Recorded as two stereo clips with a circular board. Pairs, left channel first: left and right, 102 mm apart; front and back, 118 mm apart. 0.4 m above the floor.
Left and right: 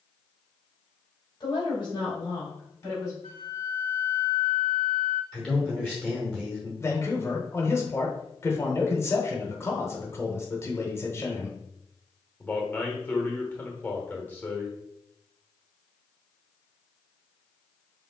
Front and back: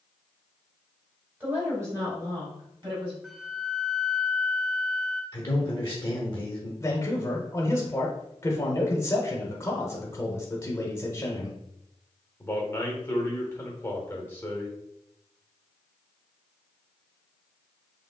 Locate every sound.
1.4 s a woman speaking: 110° left, 2 m; by 3.1 s 140° left, 3 m
3.2 s a flute: 95° left, 0.6 m
5.3 s a man speaking: 5° left, 1.2 m
6.8 s a man speaking: 45° left, 1.0 m
12.4 s a man speaking: 40° left, 1.1 m